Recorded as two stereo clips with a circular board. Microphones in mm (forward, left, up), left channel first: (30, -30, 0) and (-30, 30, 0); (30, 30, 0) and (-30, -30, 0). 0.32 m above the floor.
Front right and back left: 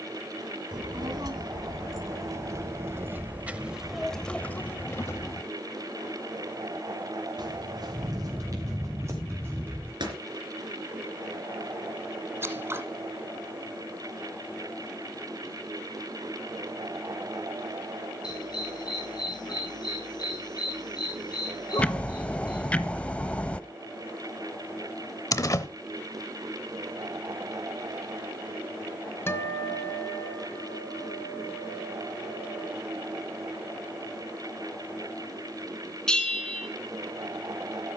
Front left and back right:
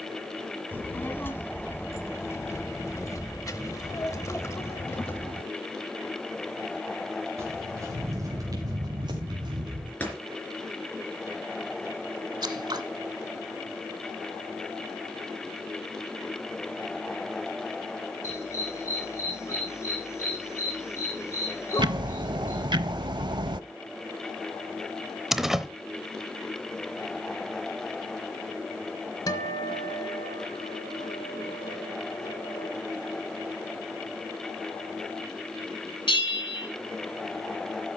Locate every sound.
0.7 s a child speaking: 110° left, 2 m; by 5.4 s 15° right, 1.2 m
7.4 s footsteps: 170° left, 4.5 m; by 9.9 s 155° right, 4 m
10.0 s a door slam: 115° left, 3.5 m
12.4 s scissors: 165° right, 1.1 m
18.2 s a dog barking: 10° right, 6.5 m
21.8 s ticking: 120° right, 0.5 m
25.3 s a door slam: 50° right, 0.7 m
29.3 s a guitar: 10° left, 1.2 m
36.1 s a bell: 40° left, 2 m